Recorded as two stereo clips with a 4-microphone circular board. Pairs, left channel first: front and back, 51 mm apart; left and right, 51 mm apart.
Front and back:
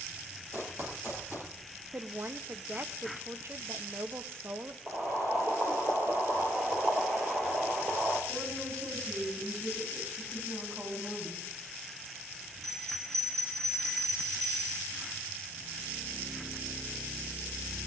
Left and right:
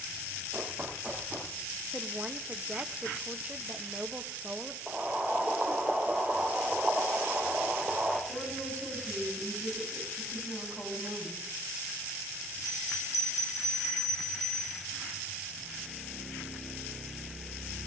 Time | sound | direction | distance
0.5 | running footsteps | 150° right | 4.5 m
1.9 | a woman speaking | 150° right | 0.7 m
4.9 | boiling | 145° right | 2.5 m
8.3 | a woman speaking | 140° left | 9 m
12.6 | a bell | straight behind | 3.5 m